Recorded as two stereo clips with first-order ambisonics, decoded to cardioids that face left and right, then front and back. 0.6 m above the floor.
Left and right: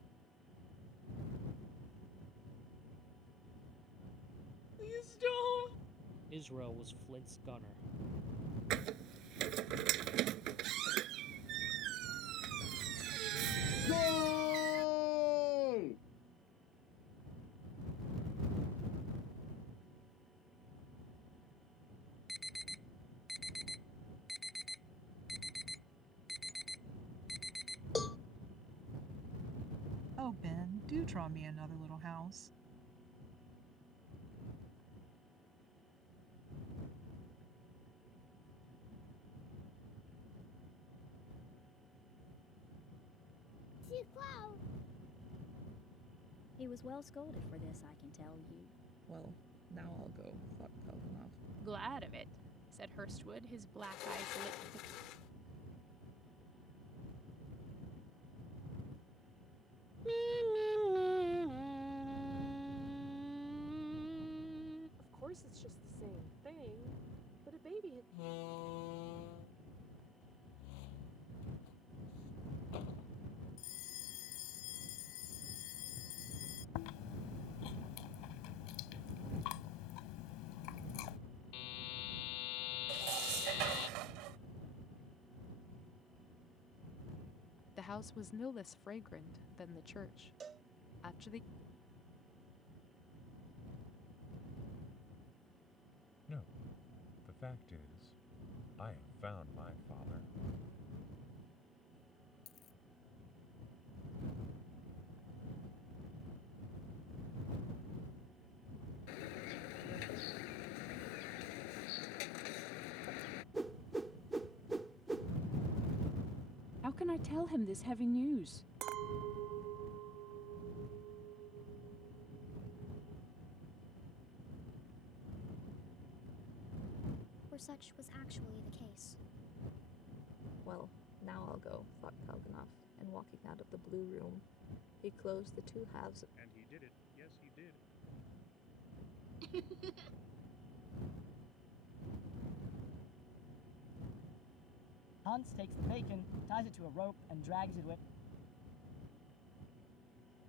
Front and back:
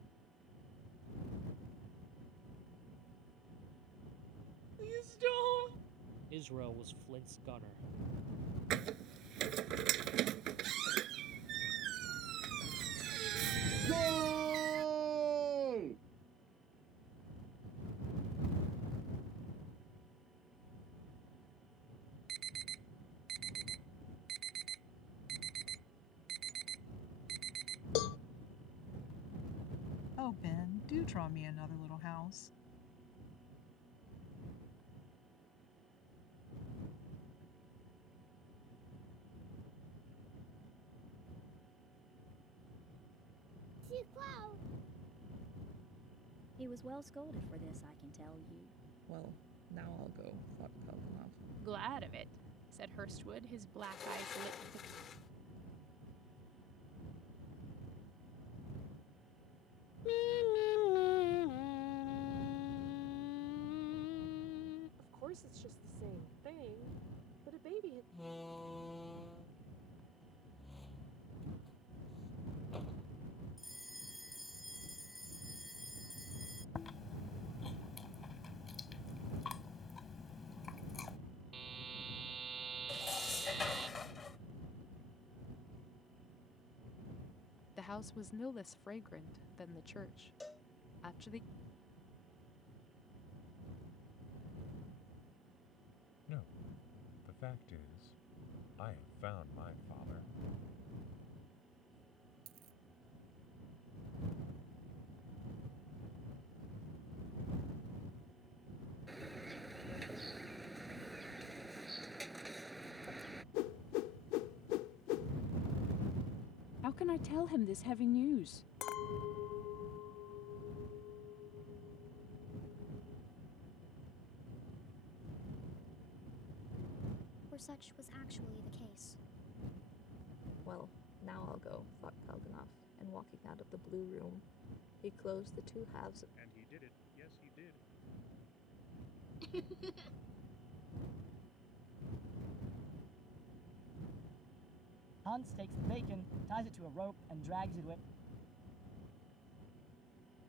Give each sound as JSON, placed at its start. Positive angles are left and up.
{"t": 4.8, "sound": "crying", "azimuth_deg": 155}
{"t": 6.3, "sound": "a man speaking", "azimuth_deg": -170}
{"t": 8.7, "sound": "a squeak", "azimuth_deg": -130}
{"t": 13.9, "sound": "a shout", "azimuth_deg": 120}
{"t": 22.3, "sound": "an alarm", "azimuth_deg": 180}
{"t": 27.9, "sound": "a cowbell", "azimuth_deg": 10}
{"t": 30.2, "sound": "a woman speaking", "azimuth_deg": -30}
{"t": 43.8, "sound": "a child speaking", "azimuth_deg": 135}
{"t": 46.6, "sound": "a woman speaking", "azimuth_deg": 110}
{"t": 49.1, "sound": "a woman speaking", "azimuth_deg": -165}
{"t": 51.6, "sound": "a woman speaking", "azimuth_deg": -155}
{"t": 53.8, "sound": "a sliding door", "azimuth_deg": 60}
{"t": 60.0, "sound": "singing", "azimuth_deg": -5}
{"t": 65.0, "sound": "a woman speaking", "azimuth_deg": -160}
{"t": 68.1, "sound": "a door slam", "azimuth_deg": 85}
{"t": 73.6, "sound": "a bell", "azimuth_deg": 90}
{"t": 76.8, "sound": "chewing", "azimuth_deg": 70}
{"t": 81.5, "sound": "a buzzer", "azimuth_deg": 110}
{"t": 82.9, "sound": "dishes clattering", "azimuth_deg": -70}
{"t": 87.8, "sound": "a woman speaking", "azimuth_deg": 50}
{"t": 90.4, "sound": "a cowbell", "azimuth_deg": -70}
{"t": 96.3, "sound": "a man speaking", "azimuth_deg": 10}
{"t": 102.5, "sound": "a dropped coin", "azimuth_deg": 145}
{"t": 109.1, "sound": "a bird", "azimuth_deg": 95}
{"t": 113.5, "sound": "a whoosh", "azimuth_deg": -10}
{"t": 116.8, "sound": "a woman speaking", "azimuth_deg": -5}
{"t": 118.8, "sound": "a clink", "azimuth_deg": -45}
{"t": 127.5, "sound": "a woman speaking", "azimuth_deg": 60}
{"t": 130.7, "sound": "a woman speaking", "azimuth_deg": 55}
{"t": 136.4, "sound": "a man speaking", "azimuth_deg": 45}
{"t": 139.4, "sound": "laughter", "azimuth_deg": -90}
{"t": 145.2, "sound": "a man speaking", "azimuth_deg": 105}